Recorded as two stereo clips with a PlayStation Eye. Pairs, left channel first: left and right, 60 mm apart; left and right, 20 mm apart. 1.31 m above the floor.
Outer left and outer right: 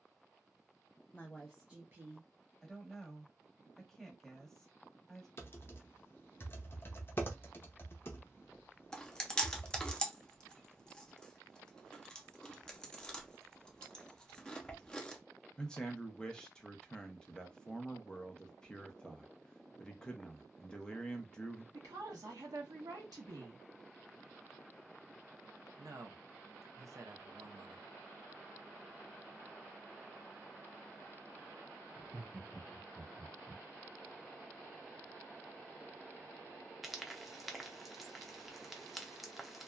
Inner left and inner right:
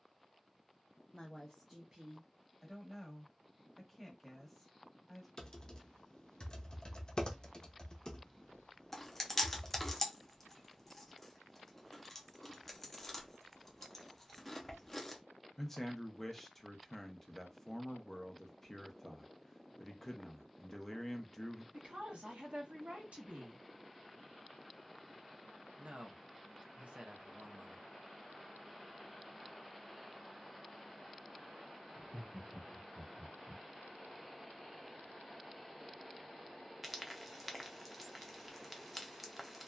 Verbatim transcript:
my wife's G P? I don't know. I can't guess. I... Prince Andrew wished to return to that former world of pure thought, but he could not, and delirium drew him. Because I have every right to be. No, he said after one moment.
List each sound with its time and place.
1.1 s a woman speaking: 25° left (ahead or behind), 0.6 m; by 2.3 s 50° right (ahead or behind), 0.7 m
2.6 s a woman speaking: 5° left (ahead or behind), 1.0 m
5.4 s typing on a keyboard: 35° left (ahead or behind), 0.6 m
8.9 s chewing: 10° left (ahead or behind), 0.5 m
15.6 s a man speaking: 15° left (ahead or behind), 0.5 m
21.7 s a woman speaking: 80° right, 1.3 m
25.8 s a man speaking: 60° right (ahead or behind), 0.6 m
31.9 s laughter: 10° left (ahead or behind), 1.0 m
36.8 s frying: centre (ahead or behind), 0.5 m